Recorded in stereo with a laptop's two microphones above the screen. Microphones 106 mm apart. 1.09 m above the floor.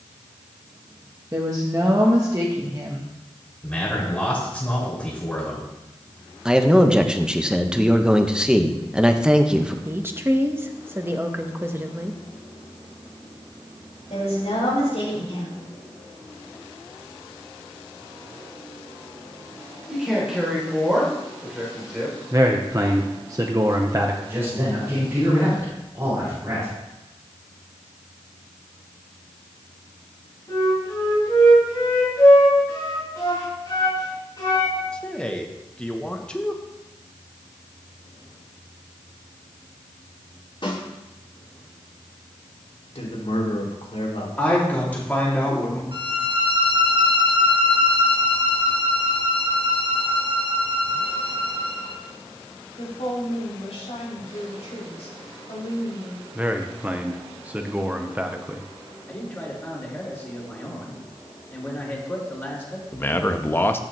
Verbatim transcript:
There was no mistaking him. The matter had lost its novelty for them. "I have no objection," she said, "to your going to sea, and I thank you for—" "Beech trees?" said the oak inquisitively. There was no mistaking him. "You can't carry four," objected Tip. "Very plain," said Gore emphatically. Just then up came Peter Rabbit, all out of breath. "Say, do you want to?" Did the murderer clear up? "I've got to find out what..." The full moon was shining through the trees, illuminating. "Very plain," said Gore emphatically. "I did try to found a heresy of my own, and when I had put the last..." The matter had lost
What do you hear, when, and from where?
1.3 s a woman speaking: 30° right (ahead or behind), 0.9 m
3.6 s a man speaking: 10° left (ahead or behind), 5.5 m
6.5 s a man speaking: 5° right (ahead or behind), 1.1 m
9.8 s a woman speaking: 20° right (ahead or behind), 1.1 m
14.1 s a woman speaking: 85° left, 4.5 m
19.9 s a man speaking: 5° right (ahead or behind), 3 m
22.3 s a man speaking: 30° right (ahead or behind), 0.8 m
24.3 s a man speaking: 25° right (ahead or behind), 5.5 m
30.5 s a flute: 40° left (ahead or behind), 4.5 m
34.9 s a man speaking: 10° left (ahead or behind), 0.8 m
40.6 s a snare drum: 55° left (ahead or behind), 6.5 m
43.0 s a man speaking: 75° left (ahead or behind), 2.5 m
44.4 s a man speaking: 15° left (ahead or behind), 2.5 m
45.9 s a violin: 50° right (ahead or behind), 2.0 m
52.8 s a woman speaking: 80° left, 6 m
56.4 s a man speaking: 15° right (ahead or behind), 0.8 m
59.1 s a man speaking: 20° left (ahead or behind), 5 m
62.9 s a man speaking: 20° left (ahead or behind), 1.0 m